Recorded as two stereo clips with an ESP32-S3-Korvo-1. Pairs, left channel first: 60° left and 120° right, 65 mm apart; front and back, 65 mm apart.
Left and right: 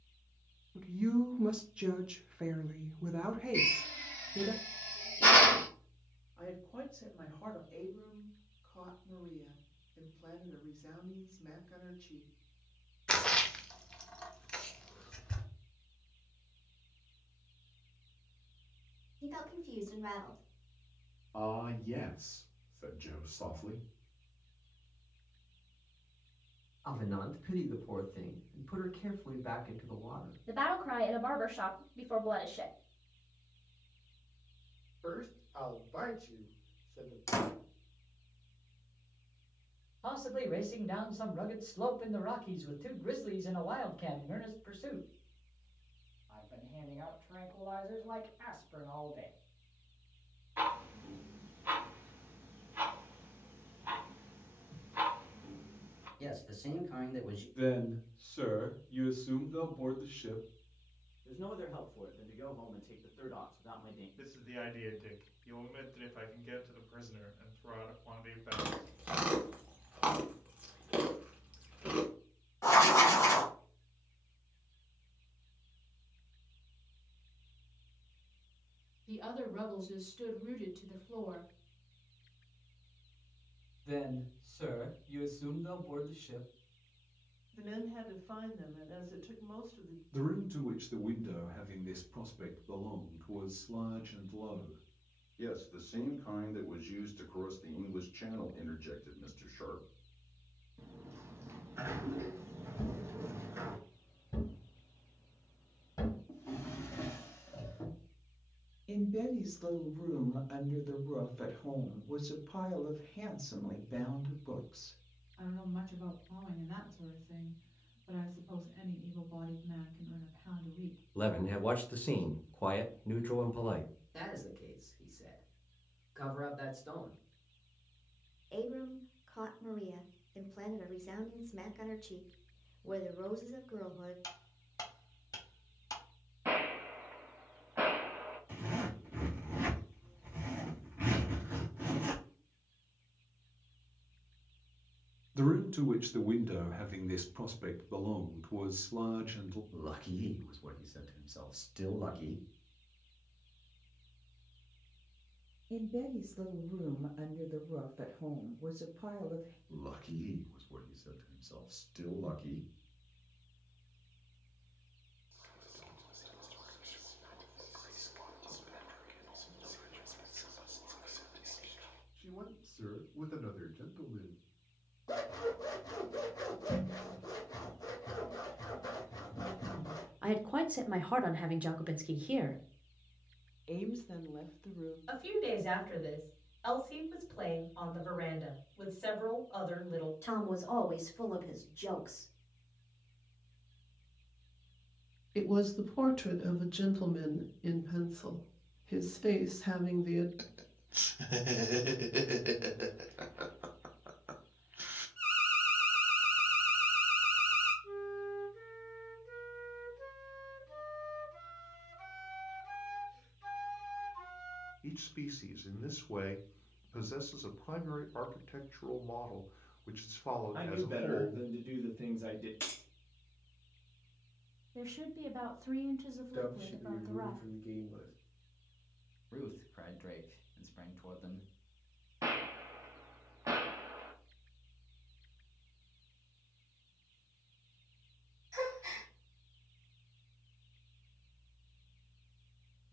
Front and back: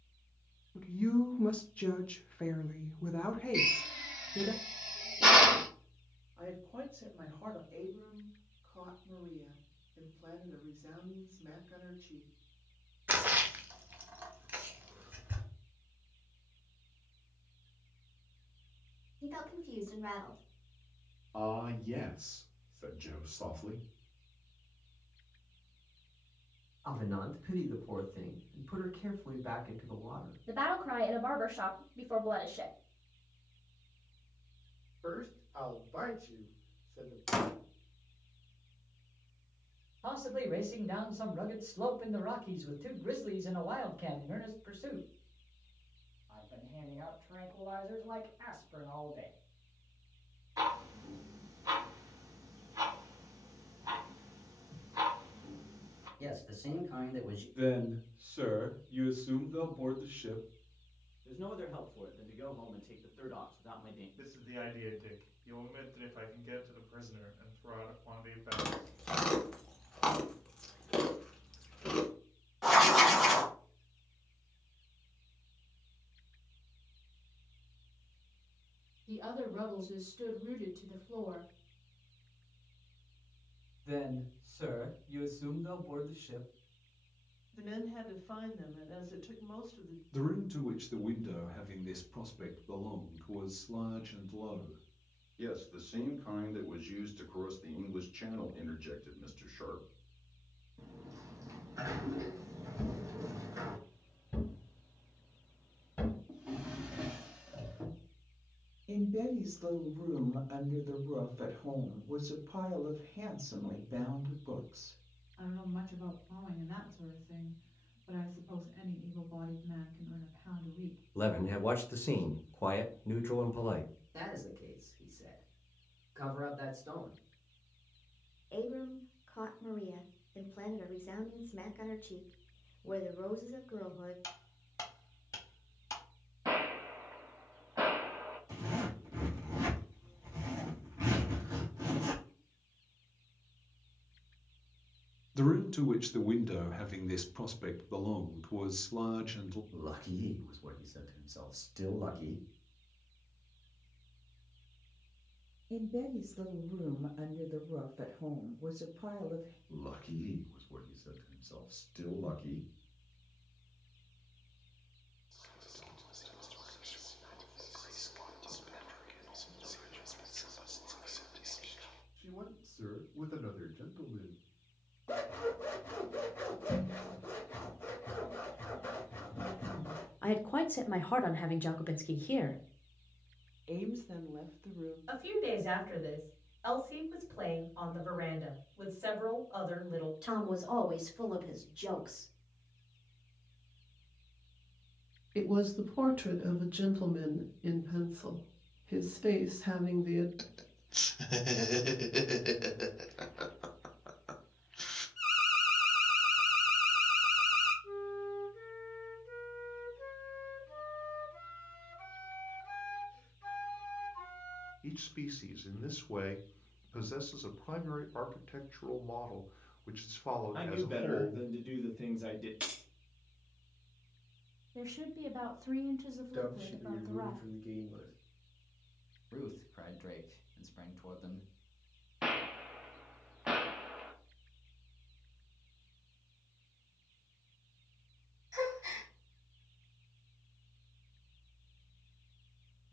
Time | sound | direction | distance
0.8 | a woman speaking | 55° right | 0.5 m
3.5 | a drill | 105° left | 1.4 m
6.4 | a woman speaking | 125° left | 1.5 m
7.7 | a woman speaking | 135° left | 1.7 m
13.1 | a splash | 130° left | 0.6 m
19.2 | a woman speaking | 135° right | 1.7 m
21.3 | a man speaking | 115° left | 1.6 m
26.8 | a man speaking | 125° left | 2 m
30.5 | a woman speaking | 150° left | 0.9 m
35.0 | a man speaking | 145° left | 2.5 m
37.3 | a door slam | 85° left | 0.8 m
40.0 | a man speaking | 130° left | 2 m
46.3 | a man speaking | straight behind | 1.2 m
50.6 | ticking | 175° right | 0.8 m
56.2 | a man speaking | 140° left | 2.5 m
57.5 | a man speaking | 125° left | 1.5 m
61.2 | a man speaking | 65° left | 0.8 m
64.2 | a man speaking | 155° left | 1.2 m
68.5 | chewing | 70° right | 0.8 m
72.6 | writing | 90° left | 1.3 m
79.1 | a woman speaking | 155° left | 1.8 m
83.8 | a man speaking | 140° left | 2.5 m
87.5 | a woman speaking | 80° right | 1.5 m
90.1 | a man speaking | 95° right | 0.7 m
95.4 | a man speaking | 105° left | 1.6 m
100.8 | a sliding door | 160° right | 0.5 m
102.8 | a thud | 70° left | 1.2 m
106.3 | a drawer | 110° left | 0.9 m
108.9 | a woman speaking | 140° left | 1.2 m
115.4 | a woman speaking | 145° right | 2 m
121.2 | a man speaking | 15° left | 0.6 m
124.1 | a man speaking | 150° left | 2 m
128.5 | a woman speaking | 20° right | 0.6 m
134.2 | cutlery clinking | 35° left | 0.7 m
136.4 | a gunshot | 170° right | 1.5 m
138.5 | a zipper | 175° right | 1.6 m
145.3 | a man speaking | 80° right | 0.6 m
149.7 | a man speaking | 160° left | 1.0 m
155.7 | a woman speaking | 165° right | 0.6 m
159.7 | a man speaking | 45° right | 0.9 m
165.3 | whispering | 80° right | 0.6 m
172.2 | a man speaking | 170° left | 1.7 m
175.1 | scissors | 55° left | 0.8 m
180.2 | a woman speaking | 55° right | 0.6 m
183.7 | a woman speaking | 130° left | 0.6 m
185.1 | a woman speaking | 140° left | 2.5 m
190.2 | a woman speaking | 105° left | 1.9 m
195.3 | a woman speaking | 135° left | 0.8 m
200.4 | laughter | 75° right | 0.7 m
205.2 | an alarm | 85° left | 1.5 m
207.8 | a flute | 35° right | 0.6 m
214.8 | a man speaking | 45° left | 0.6 m
220.5 | a man speaking | 90° right | 0.7 m
222.6 | keys jangling | 110° left | 0.8 m
224.8 | a woman speaking | 155° right | 0.8 m
226.3 | a man speaking | 95° left | 1.3 m
229.3 | a man speaking | 15° left | 0.7 m
232.2 | a gunshot | 100° right | 0.8 m
238.5 | a gasp | 150° right | 1.9 m